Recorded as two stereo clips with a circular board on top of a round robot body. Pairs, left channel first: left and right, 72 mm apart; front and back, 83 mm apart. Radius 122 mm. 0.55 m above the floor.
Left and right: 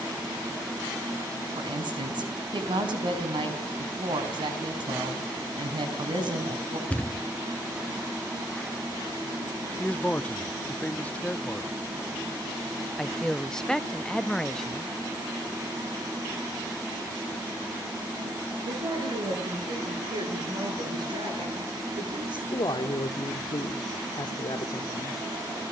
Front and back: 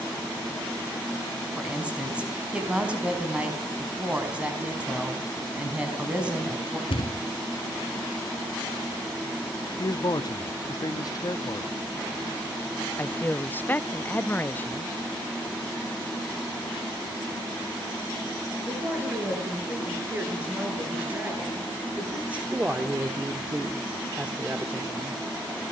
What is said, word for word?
For instance, he had gone to bed the night before exactly at twelve and had arisen at four. Dear Barton, the famous Templar. I feel respect and admiration. Who are you, if you please? Asked the abbot.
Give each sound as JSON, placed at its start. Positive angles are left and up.
{"t": 1.6, "sound": "a woman speaking", "azimuth_deg": -100, "distance_m": 4.5}
{"t": 6.9, "sound": "a thud", "azimuth_deg": 15, "distance_m": 0.7}
{"t": 9.8, "sound": "a man speaking", "azimuth_deg": 20, "distance_m": 1.0}
{"t": 13.0, "sound": "a man speaking", "azimuth_deg": 20, "distance_m": 0.7}
{"t": 18.6, "sound": "a woman speaking", "azimuth_deg": -105, "distance_m": 8.5}
{"t": 22.5, "sound": "a man speaking", "azimuth_deg": 110, "distance_m": 1.7}